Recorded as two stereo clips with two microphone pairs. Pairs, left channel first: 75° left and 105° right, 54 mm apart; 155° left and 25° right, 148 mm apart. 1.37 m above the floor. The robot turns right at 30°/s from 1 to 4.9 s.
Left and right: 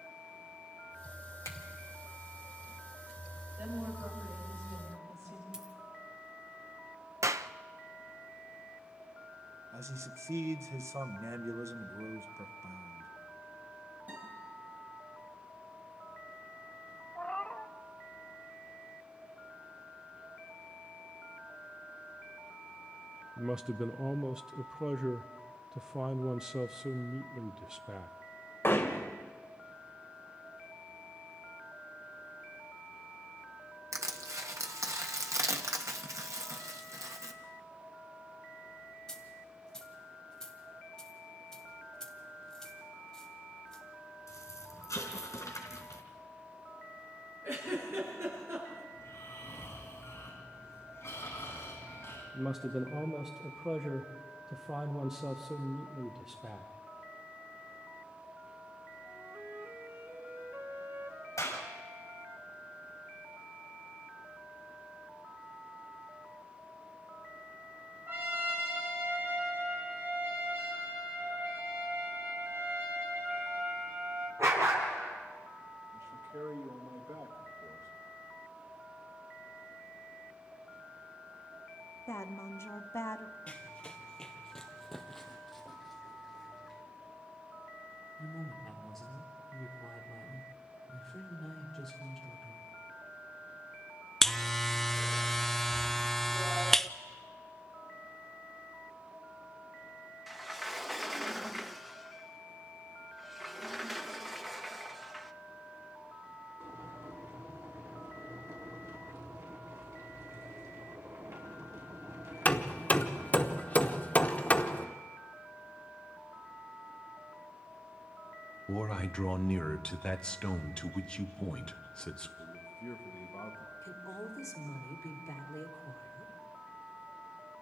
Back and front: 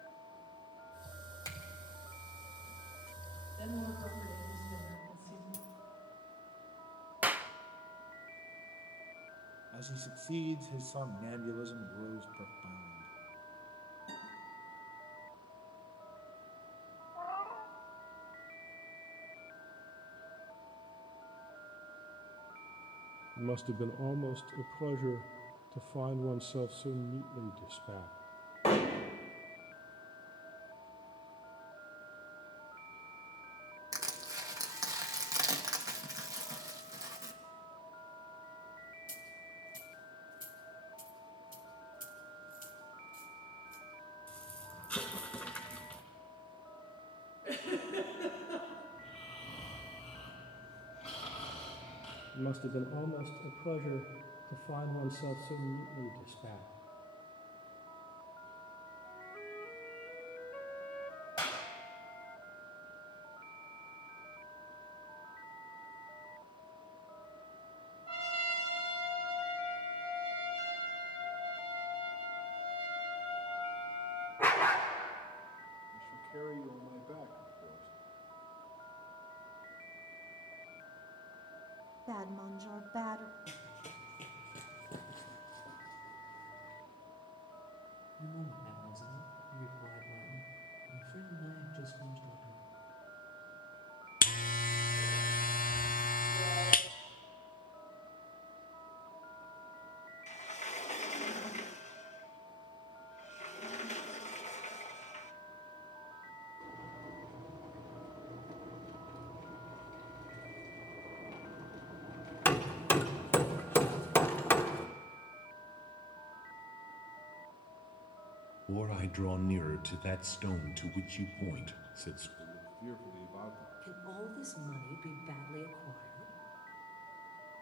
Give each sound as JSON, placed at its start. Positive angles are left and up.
{"t": 1.4, "sound": "a finger snap", "azimuth_deg": 90, "distance_m": 2.5}
{"t": 3.6, "sound": "a woman speaking", "azimuth_deg": -165, "distance_m": 9.5}
{"t": 5.5, "sound": "a dropped coin", "azimuth_deg": -170, "distance_m": 1.2}
{"t": 7.2, "sound": "a clap", "azimuth_deg": -100, "distance_m": 0.6}
{"t": 9.7, "sound": "a man speaking", "azimuth_deg": -70, "distance_m": 1.0}
{"t": 14.1, "sound": "a guitar", "azimuth_deg": -160, "distance_m": 7.5}
{"t": 17.1, "sound": "a cat meowing", "azimuth_deg": 130, "distance_m": 0.8}
{"t": 23.4, "sound": "a man speaking", "azimuth_deg": -30, "distance_m": 0.5}
{"t": 28.6, "sound": "hammering", "azimuth_deg": 115, "distance_m": 2.5}
{"t": 33.9, "sound": "crushing", "azimuth_deg": -90, "distance_m": 1.5}
{"t": 39.1, "sound": "a dropped coin", "azimuth_deg": 155, "distance_m": 2.5}
{"t": 44.3, "sound": "an explosion", "azimuth_deg": 80, "distance_m": 3.5}
{"t": 47.4, "sound": "a giggle", "azimuth_deg": -135, "distance_m": 7.0}
{"t": 48.9, "sound": "snoring", "azimuth_deg": 115, "distance_m": 9.5}
{"t": 52.3, "sound": "a man speaking", "azimuth_deg": 175, "distance_m": 1.1}
{"t": 59.0, "sound": "a flute", "azimuth_deg": -125, "distance_m": 1.6}
{"t": 61.4, "sound": "a clap", "azimuth_deg": 100, "distance_m": 6.5}
{"t": 68.1, "sound": "a trumpet", "azimuth_deg": -155, "distance_m": 6.5}
{"t": 74.4, "sound": "a dog barking", "azimuth_deg": -125, "distance_m": 6.0}
{"t": 75.9, "sound": "a man speaking", "azimuth_deg": -80, "distance_m": 2.5}
{"t": 82.1, "sound": "a woman speaking", "azimuth_deg": 40, "distance_m": 0.9}
{"t": 83.5, "sound": "running footsteps", "azimuth_deg": 140, "distance_m": 2.0}
{"t": 88.2, "sound": "a woman speaking", "azimuth_deg": 160, "distance_m": 3.5}
{"t": 94.2, "sound": "a buzzer", "azimuth_deg": 160, "distance_m": 0.5}
{"t": 100.3, "sound": "a sliding door", "azimuth_deg": 170, "distance_m": 0.8}
{"t": 106.6, "sound": "boiling", "azimuth_deg": -85, "distance_m": 5.5}
{"t": 112.5, "sound": "hammering", "azimuth_deg": 95, "distance_m": 1.0}
{"t": 118.7, "sound": "a man speaking", "azimuth_deg": 150, "distance_m": 1.1}
{"t": 122.4, "sound": "a man speaking", "azimuth_deg": 115, "distance_m": 2.0}
{"t": 123.8, "sound": "a woman speaking", "azimuth_deg": 95, "distance_m": 3.0}